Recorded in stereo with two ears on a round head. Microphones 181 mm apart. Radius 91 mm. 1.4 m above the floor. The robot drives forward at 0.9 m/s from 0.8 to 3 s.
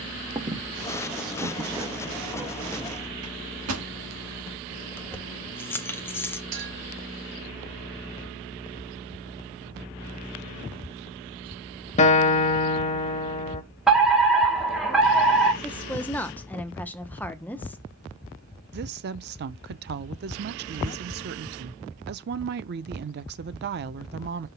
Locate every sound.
0.3 s a squeak: 20° right (ahead or behind), 0.9 m; by 2.9 s 10° right (ahead or behind), 1.7 m
3.2 s a microwave: 75° right (ahead or behind), 1.8 m
4.9 s keys jangling: 10° left (ahead or behind), 0.7 m
6.5 s a clink: 70° right (ahead or behind), 4.5 m
12.0 s a guitar: 30° left (ahead or behind), 0.8 m
13.9 s a fire alarm: centre (ahead or behind), 2.0 m
15.6 s a woman speaking: 10° left (ahead or behind), 0.9 m
18.7 s a woman speaking: 50° right (ahead or behind), 0.5 m